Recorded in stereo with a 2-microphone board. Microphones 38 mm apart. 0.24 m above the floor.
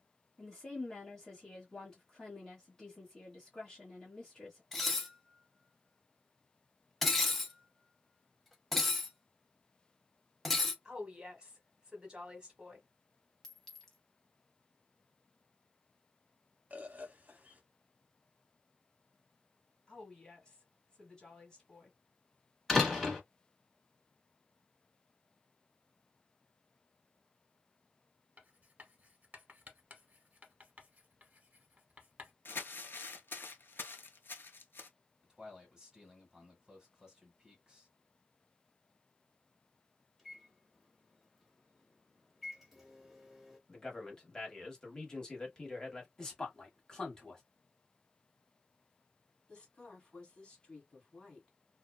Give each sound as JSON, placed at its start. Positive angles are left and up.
{"t": 0.4, "sound": "a woman speaking", "side_deg": 15, "distance_m": 1.4}
{"t": 4.7, "sound": "dishes clattering", "side_deg": 5, "distance_m": 0.6}
{"t": 10.8, "sound": "a woman speaking", "side_deg": -25, "distance_m": 1.4}
{"t": 13.4, "sound": "a clink", "side_deg": 10, "distance_m": 0.9}
{"t": 16.7, "sound": "a bird", "side_deg": -45, "distance_m": 0.6}
{"t": 19.9, "sound": "a woman speaking", "side_deg": 20, "distance_m": 1.9}
{"t": 22.7, "sound": "a door slam", "side_deg": 5, "distance_m": 1.0}
{"t": 28.4, "sound": "writing", "side_deg": -45, "distance_m": 0.8}
{"t": 32.5, "sound": "crumpling", "side_deg": 85, "distance_m": 0.6}
{"t": 35.2, "sound": "a man speaking", "side_deg": -20, "distance_m": 1.5}
{"t": 40.2, "sound": "a microwave", "side_deg": -5, "distance_m": 1.0}
{"t": 43.7, "sound": "a man speaking", "side_deg": 20, "distance_m": 0.9}
{"t": 46.2, "sound": "a man speaking", "side_deg": 20, "distance_m": 1.4}
{"t": 49.5, "sound": "a woman speaking", "side_deg": 30, "distance_m": 1.9}